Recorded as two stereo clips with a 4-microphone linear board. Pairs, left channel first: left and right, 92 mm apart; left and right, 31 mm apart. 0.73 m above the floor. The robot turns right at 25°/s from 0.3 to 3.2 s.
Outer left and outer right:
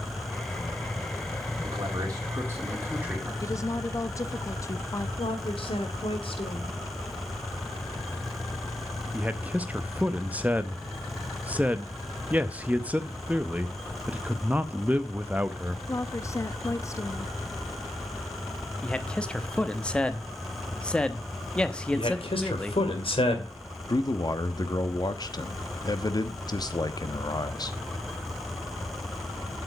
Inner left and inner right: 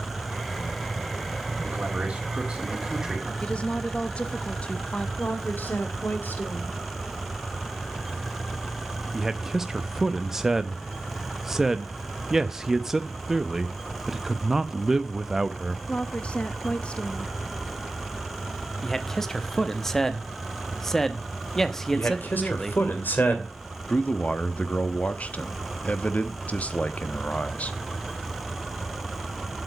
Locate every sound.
1.6 s a man speaking: 55° right, 2.5 m; by 3.3 s 15° right, 2.5 m
3.4 s a woman speaking: 35° left (ahead or behind), 0.7 m
5.2 s a woman speaking: 75° left (ahead or behind), 2 m
9.1 s a man speaking: 15° right (ahead or behind), 0.6 m
15.9 s a woman speaking: 35° left (ahead or behind), 0.7 m
18.8 s a man speaking: 10° left (ahead or behind), 1.0 m
21.9 s a man speaking: 80° left, 2.5 m
23.9 s a man speaking: 45° left (ahead or behind), 0.9 m